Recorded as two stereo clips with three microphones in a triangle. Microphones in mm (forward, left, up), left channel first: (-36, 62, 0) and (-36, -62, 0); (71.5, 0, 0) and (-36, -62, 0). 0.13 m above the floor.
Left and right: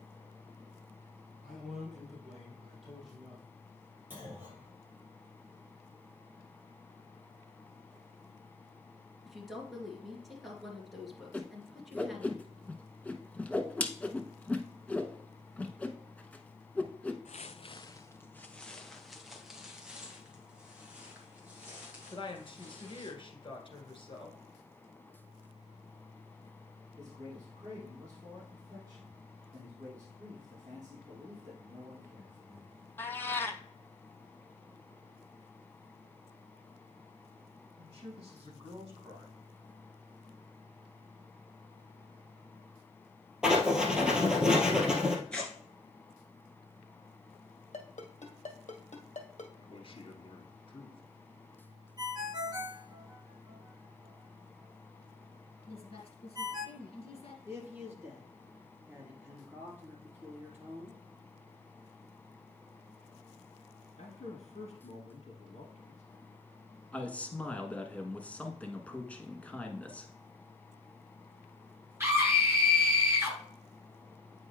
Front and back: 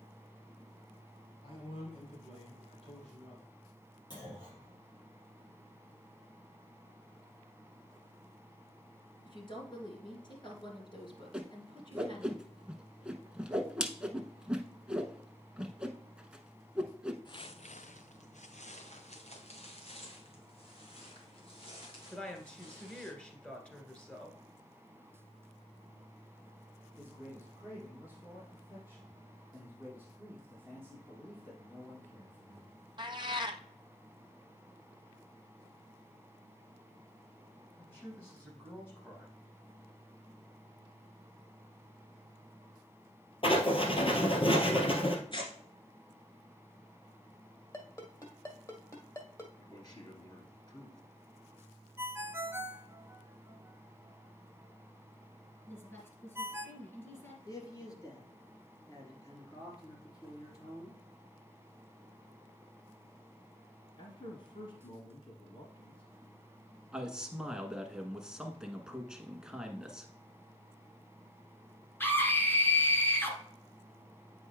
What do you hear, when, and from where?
1.4 s a man speaking: straight ahead, 2 m
4.1 s a clunk: 20° right, 4 m
9.2 s a woman speaking: straight ahead, 2.5 m
11.3 s a whoosh: 140° left, 0.8 m
17.2 s footsteps: 80° left, 0.6 m; by 23.1 s 15° right, 4.5 m
22.1 s a woman speaking: 105° left, 1.5 m
27.0 s a man speaking: 35° right, 4 m
33.0 s a cat meowing: 165° left, 0.6 m
37.8 s a man speaking: 45° right, 4.5 m
43.4 s writing: 5° right, 1.6 m
45.3 s tearing paper: 10° left, 1.9 m
47.7 s a ringtone: 95° left, 1.5 m
49.6 s a man speaking: 70° left, 1.8 m
52.0 s a ringtone: 100° right, 0.7 m
55.7 s a woman speaking: 90° left, 2.5 m
57.5 s a man speaking: 25° right, 3 m
64.0 s a man speaking: 70° left, 3.5 m
66.9 s a man speaking: 140° left, 1.0 m
72.0 s a scream: 35° right, 1.5 m